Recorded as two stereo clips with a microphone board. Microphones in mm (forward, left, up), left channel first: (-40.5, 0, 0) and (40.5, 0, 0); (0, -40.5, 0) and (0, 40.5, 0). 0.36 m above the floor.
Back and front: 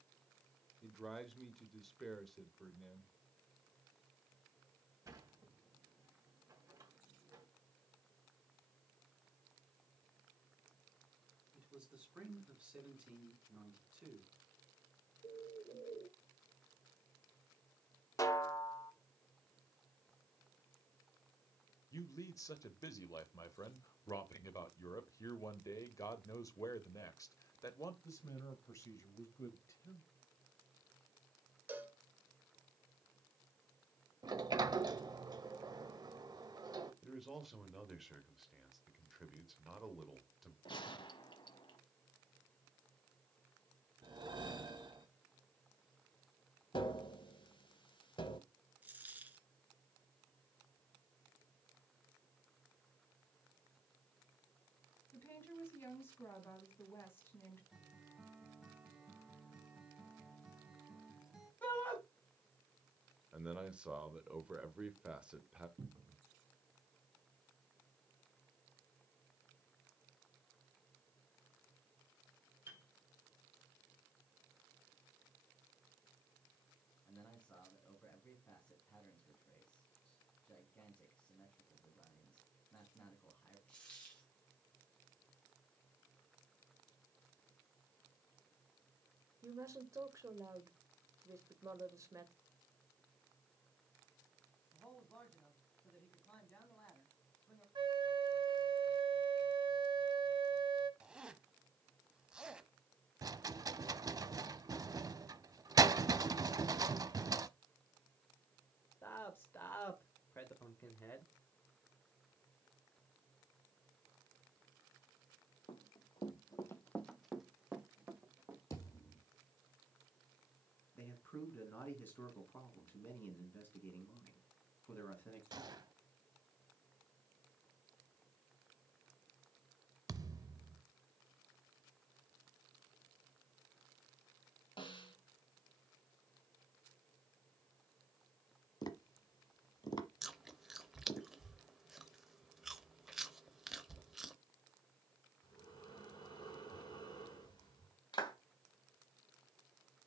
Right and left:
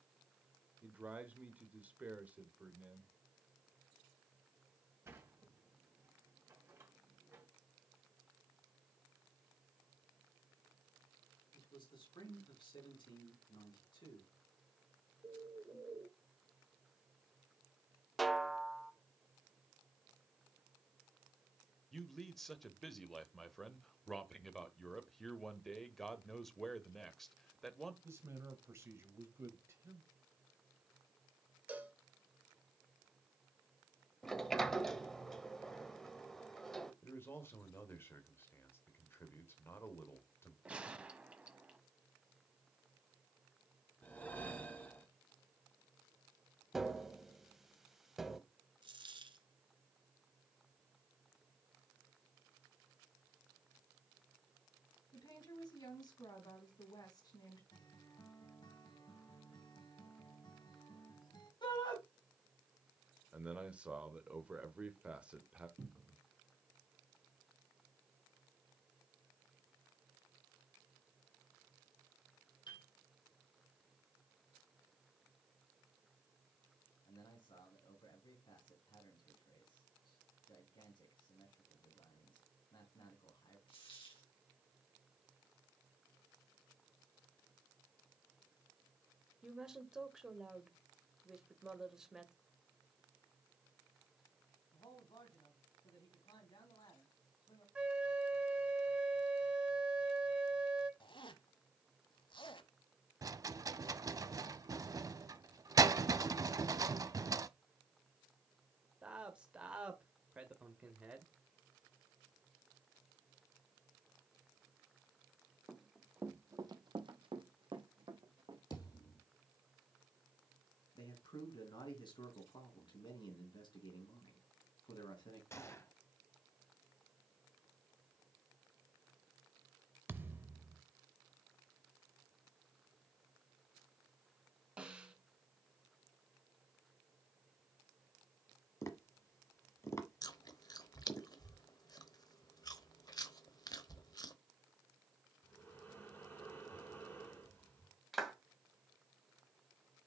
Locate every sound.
0.8 s a man speaking: 95° left, 1.1 m
5.0 s a sliding door: 40° left, 2.5 m
11.5 s a man speaking: 75° right, 4 m
15.2 s a bird: 145° left, 1.3 m
18.2 s a snare drum: straight behind, 0.5 m
21.9 s a man speaking: 175° right, 1.1 m
28.0 s a man speaking: 140° left, 1.8 m
31.7 s a cowbell: 45° left, 1.0 m
34.2 s a sliding door: 5° right, 0.9 m
37.0 s a man speaking: 85° right, 1.5 m
40.6 s a gunshot: 165° left, 1.0 m
44.0 s a whoosh: 20° right, 1.2 m
46.7 s tapping: 175° left, 0.8 m
48.8 s a dropped coin: 70° left, 1.1 m
55.1 s a woman speaking: 120° right, 3 m
57.7 s a guitar: 80° right, 2 m
61.6 s a shout: 110° right, 3.5 m
63.3 s a man speaking: 50° left, 0.8 m
65.8 s a cupboard door: 20° left, 1.1 m
72.7 s a piano: 60° right, 2.5 m
77.0 s a man speaking: 105° right, 3 m
83.7 s a dropped coin: 105° right, 3.5 m
89.4 s a woman speaking: 10° left, 1.3 m
94.7 s a man speaking: 105° right, 2.5 m
97.8 s a flute: 15° left, 1.0 m
101.0 s a zipper: 80° right, 0.9 m
103.2 s a rattle: 45° left, 0.6 m
109.0 s a man speaking: 150° left, 1.2 m
115.7 s running footsteps: straight behind, 1.2 m; by 118.6 s 65° left, 2 m
118.7 s a thud: 130° right, 3 m
121.0 s a man speaking: 115° right, 3.5 m
125.5 s a gunshot: 35° right, 0.8 m
130.1 s a thud: 30° left, 0.5 m
134.8 s a snare drum: 165° left, 1.4 m
138.8 s tapping: 145° right, 1.1 m
140.2 s chewing: 85° right, 0.8 m
145.4 s breathing: 155° right, 2.5 m
148.1 s a clap: straight behind, 2 m